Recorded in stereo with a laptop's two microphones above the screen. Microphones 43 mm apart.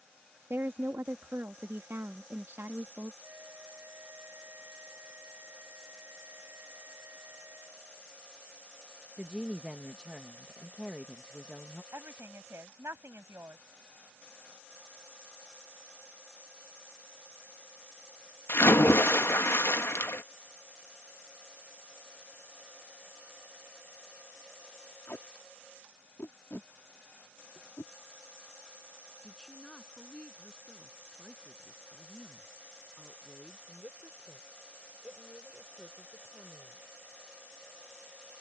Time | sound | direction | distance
0.5 | a woman speaking | 70° right (ahead or behind) | ?
3.2 | a flute | 70° right (ahead or behind) | ?
9.2 | a woman speaking | 20° right (ahead or behind) | ?
11.9 | a woman speaking | 80° right | ?
18.5 | a splash | 70° left (ahead or behind) | ?
25.1 | tape being pulled | 75° left (ahead or behind) | ?
29.2 | a woman speaking | 15° left (ahead or behind) | ?
33.7 | a woman speaking | 60° right (ahead or behind) | ?